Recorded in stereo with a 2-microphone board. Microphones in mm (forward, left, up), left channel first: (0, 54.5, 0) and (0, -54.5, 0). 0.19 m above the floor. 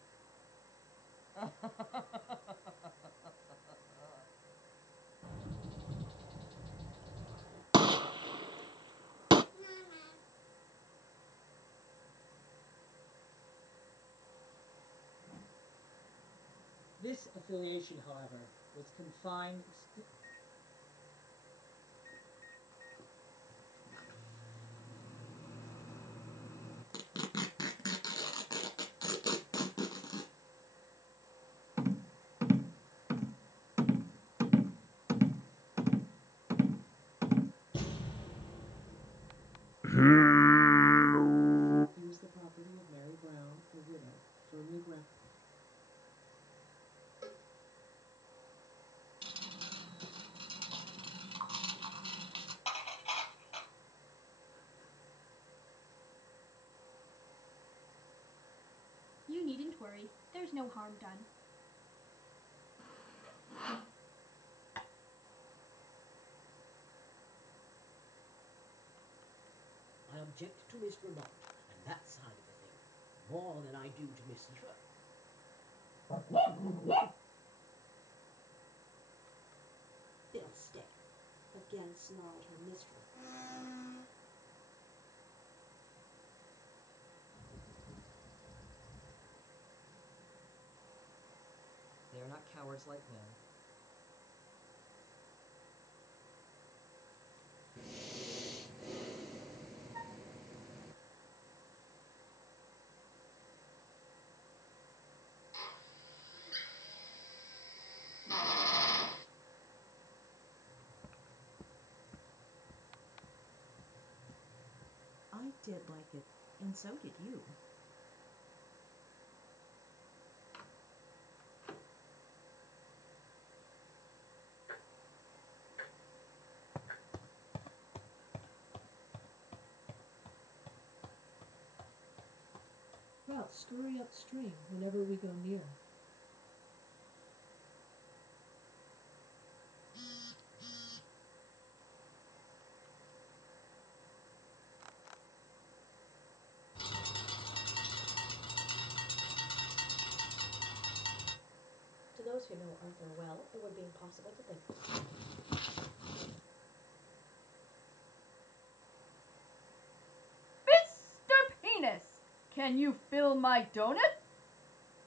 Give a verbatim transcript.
This affiliation, however, was confined It was the property of Mary Brown, a widow, firmly grounded. You needn't worry. There's no harm done. I object to Miss Vermont and that side of the thing more than I do to Miss Eva. Bill, stay. Again snarled her mistress. They are not cowards like men. I did like it, and so did you. Well, scurry upstream whenever we go near. To those who know Arthur well, it would be impossible to think. Mister Penis! Can you fill my donut?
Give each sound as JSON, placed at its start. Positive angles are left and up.
{"t": 1.4, "sound": "laughter", "side_deg": 10, "distance_m": 1.1}
{"t": 5.2, "sound": "a bird", "side_deg": -50, "distance_m": 2.5}
{"t": 7.7, "sound": "a gunshot", "side_deg": -45, "distance_m": 0.5}
{"t": 9.5, "sound": "a child speaking", "side_deg": 50, "distance_m": 1.3}
{"t": 15.2, "sound": "a whoosh", "side_deg": 5, "distance_m": 4.5}
{"t": 17.0, "sound": "a man speaking", "side_deg": 40, "distance_m": 2.5}
{"t": 20.1, "sound": "a microwave", "side_deg": 25, "distance_m": 1.6}
{"t": 26.9, "sound": "tearing paper", "side_deg": 35, "distance_m": 1.8}
{"t": 31.8, "sound": "a rattle", "side_deg": -25, "distance_m": 0.7}
{"t": 37.7, "sound": "an explosion", "side_deg": 45, "distance_m": 3.5}
{"t": 39.8, "sound": "singing", "side_deg": 30, "distance_m": 0.6}
{"t": 42.0, "sound": "a woman speaking", "side_deg": -45, "distance_m": 3.5}
{"t": 45.1, "sound": "whispering", "side_deg": 20, "distance_m": 1.7}
{"t": 47.2, "sound": "a cowbell", "side_deg": -30, "distance_m": 1.2}
{"t": 49.2, "sound": "dripping", "side_deg": -55, "distance_m": 1.0}
{"t": 52.7, "sound": "dishes clattering", "side_deg": 75, "distance_m": 3.5}
{"t": 59.3, "sound": "a woman speaking", "side_deg": -5, "distance_m": 1.6}
{"t": 62.8, "sound": "sawing", "side_deg": 10, "distance_m": 1.5}
{"t": 64.8, "sound": "tapping", "side_deg": 20, "distance_m": 2.5}
{"t": 70.1, "sound": "a man speaking", "side_deg": -20, "distance_m": 4.0}
{"t": 76.1, "sound": "a dog barking", "side_deg": 65, "distance_m": 1.5}
{"t": 80.3, "sound": "a woman speaking", "side_deg": -55, "distance_m": 3.5}
{"t": 83.1, "sound": "a blender", "side_deg": 25, "distance_m": 1.6}
{"t": 87.3, "sound": "a bird", "side_deg": 40, "distance_m": 3.5}
{"t": 92.1, "sound": "a man speaking", "side_deg": 0, "distance_m": 1.8}
{"t": 97.8, "sound": "breathing", "side_deg": 0, "distance_m": 3.5}
{"t": 99.9, "sound": "a flute", "side_deg": -30, "distance_m": 0.8}
{"t": 105.5, "sound": "a drill", "side_deg": 30, "distance_m": 1.5}
{"t": 110.7, "sound": "footsteps", "side_deg": -25, "distance_m": 1.1}
{"t": 115.3, "sound": "a woman speaking", "side_deg": -25, "distance_m": 2.0}
{"t": 120.5, "sound": "a microwave", "side_deg": 15, "distance_m": 1.4}
{"t": 124.7, "sound": "ticking", "side_deg": 40, "distance_m": 3.0}
{"t": 126.8, "sound": "footsteps", "side_deg": 20, "distance_m": 0.9}
{"t": 133.3, "sound": "a woman speaking", "side_deg": -70, "distance_m": 3.0}
{"t": 139.9, "sound": "a phone buzzing", "side_deg": 40, "distance_m": 1.2}
{"t": 146.8, "sound": "a bird", "side_deg": 50, "distance_m": 0.6}
{"t": 152.2, "sound": "a woman speaking", "side_deg": -10, "distance_m": 5.0}
{"t": 154.7, "sound": "scissors", "side_deg": 50, "distance_m": 1.5}
{"t": 160.7, "sound": "a shout", "side_deg": 20, "distance_m": 1.0}